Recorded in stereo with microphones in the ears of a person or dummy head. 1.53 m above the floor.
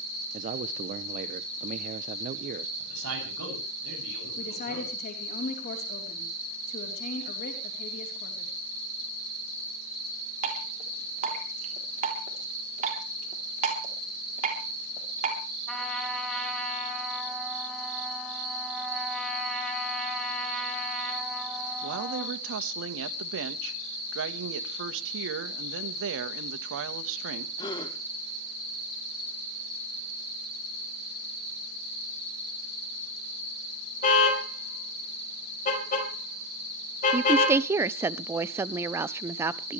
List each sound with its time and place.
0.3 s a man speaking: 45° right (ahead or behind), 0.8 m
2.8 s a man speaking: 85° right, 8.5 m
4.4 s a woman speaking: 50° left (ahead or behind), 4 m
10.4 s dripping: 45° right (ahead or behind), 3.5 m
15.7 s a trumpet: 5° left (ahead or behind), 5 m
21.8 s a woman speaking: 70° right (ahead or behind), 1.5 m
27.6 s a gasp: 20° left (ahead or behind), 2.5 m
34.0 s a car horn: 35° left (ahead or behind), 4.5 m
37.1 s a woman speaking: 15° right (ahead or behind), 0.7 m